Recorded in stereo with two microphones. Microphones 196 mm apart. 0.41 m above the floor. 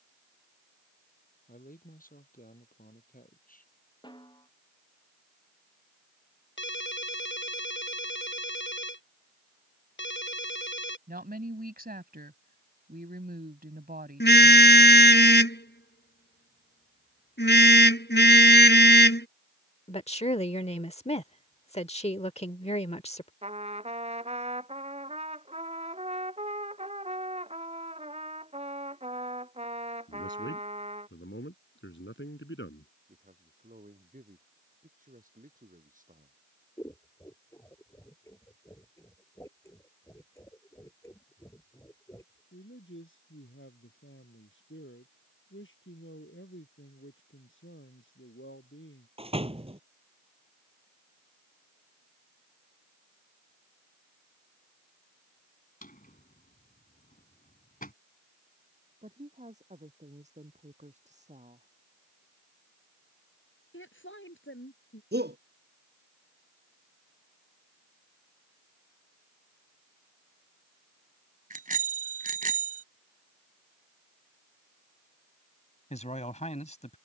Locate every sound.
1.5 s a man speaking: 45° left (ahead or behind)
4.0 s a snare drum: 25° left (ahead or behind)
6.6 s a ringtone: 70° left (ahead or behind)
11.1 s a woman speaking: 50° right (ahead or behind)
14.2 s a car horn: 60° left (ahead or behind)
19.9 s a woman speaking: 35° left (ahead or behind)
23.4 s a trumpet: 30° right (ahead or behind)
30.1 s a man speaking: 80° left
33.1 s a man speaking: 40° right (ahead or behind)
36.8 s scissors: 15° left (ahead or behind)
42.5 s a man speaking: 85° left
49.2 s a door slam: 30° right (ahead or behind)
55.8 s a drawer: 45° left (ahead or behind)
59.0 s a woman speaking: 35° right (ahead or behind)
63.7 s a woman speaking: 80° left
65.1 s a shout: 55° right (ahead or behind)
71.5 s a bicycle bell: 45° right (ahead or behind)
75.9 s a man speaking: 35° left (ahead or behind)